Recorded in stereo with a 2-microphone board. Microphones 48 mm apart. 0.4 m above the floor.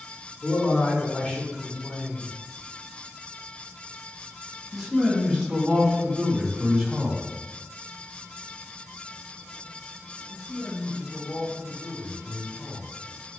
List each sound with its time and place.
0.4 s a man speaking: 25° left (ahead or behind), 1.2 m
4.7 s a man speaking: 5° right (ahead or behind), 1.6 m
10.3 s a man speaking: 50° left (ahead or behind), 1.7 m